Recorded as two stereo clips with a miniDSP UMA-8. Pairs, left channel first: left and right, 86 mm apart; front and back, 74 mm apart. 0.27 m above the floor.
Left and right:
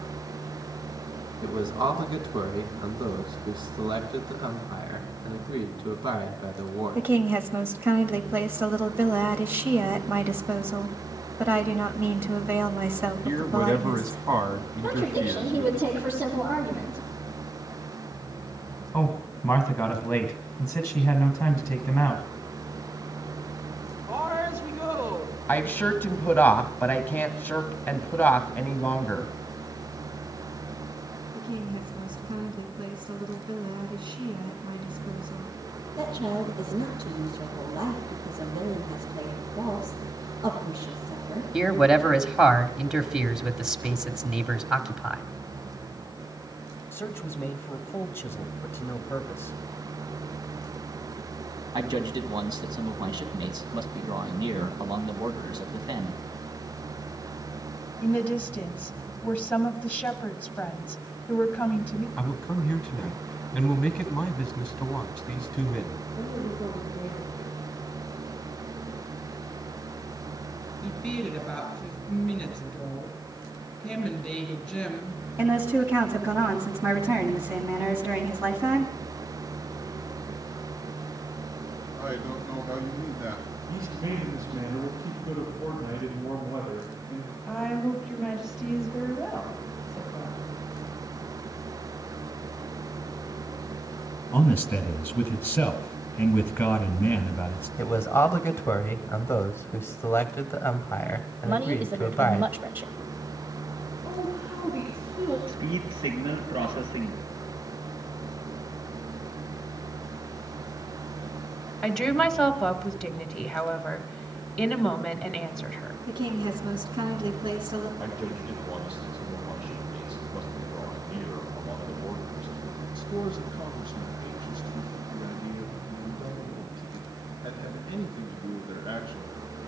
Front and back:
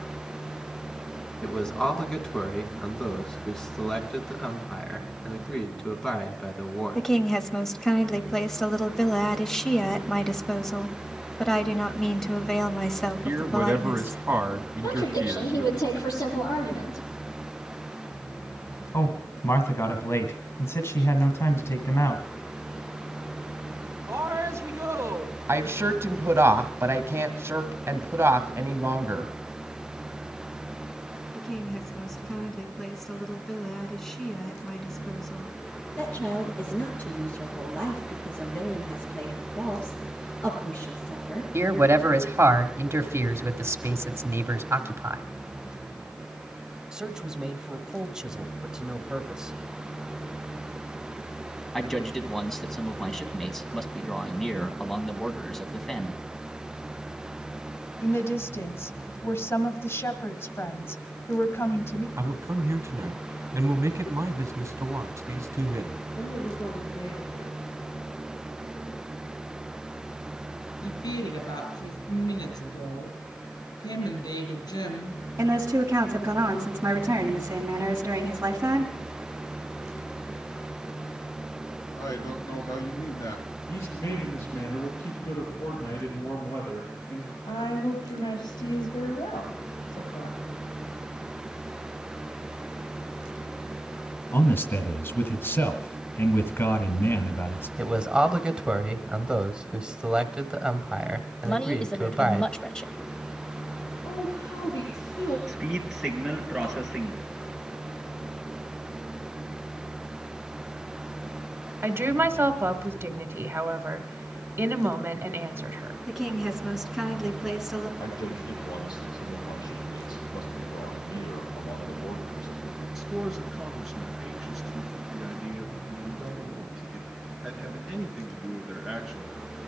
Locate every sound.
1.4 s a man speaking: 75° right, 3 m
7.0 s a woman speaking: 75° right, 1.4 m
13.2 s a man speaking: 125° right, 1.8 m
14.8 s a woman speaking: 25° right, 9 m
18.9 s a man speaking: 20° left, 2 m
24.1 s a woman speaking: 145° right, 2 m
25.5 s a woman speaking: 150° left, 1.4 m
31.3 s a woman speaking: 80° right, 3 m
36.0 s a woman speaking: 65° right, 5.5 m
41.5 s a man speaking: 170° right, 1.4 m
46.9 s a man speaking: 110° left, 1.2 m
51.7 s a man speaking: 85° right, 1.8 m
58.0 s a woman speaking: 25° left, 1.7 m
62.2 s a man speaking: 165° left, 1.9 m
66.2 s a woman speaking: 60° right, 8 m
70.8 s a woman speaking: 5° left, 5.5 m
75.4 s a woman speaking: 140° right, 2 m
82.0 s a man speaking: 30° right, 4 m
83.7 s a man speaking: 45° right, 6.5 m
87.5 s a woman speaking: straight ahead, 6.5 m
94.3 s a man speaking: 30° left, 1.9 m
97.8 s a man speaking: 120° left, 1.1 m
101.5 s a woman speaking: 65° right, 1.0 m
104.0 s a woman speaking: 35° right, 5.5 m
105.5 s a man speaking: 95° right, 4.5 m
111.8 s a woman speaking: 170° left, 1.4 m
116.1 s a woman speaking: 95° right, 3 m
118.0 s a man speaking: 10° right, 7.5 m
123.0 s a man speaking: 90° right, 4 m